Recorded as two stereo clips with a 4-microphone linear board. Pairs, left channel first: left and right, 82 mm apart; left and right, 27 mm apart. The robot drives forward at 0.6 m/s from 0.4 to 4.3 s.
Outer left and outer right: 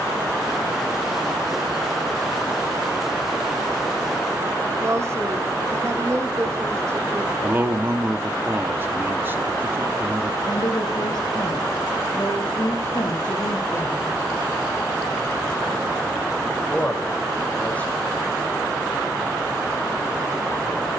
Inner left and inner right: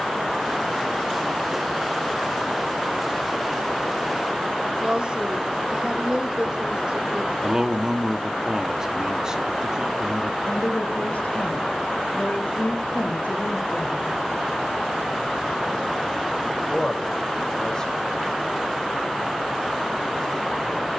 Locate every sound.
4.8 s a woman speaking: 40° right (ahead or behind), 1.6 m
7.4 s a man speaking: 25° right (ahead or behind), 1.1 m
10.5 s a woman speaking: 60° left (ahead or behind), 3.5 m
16.4 s a man speaking: 20° left (ahead or behind), 2.5 m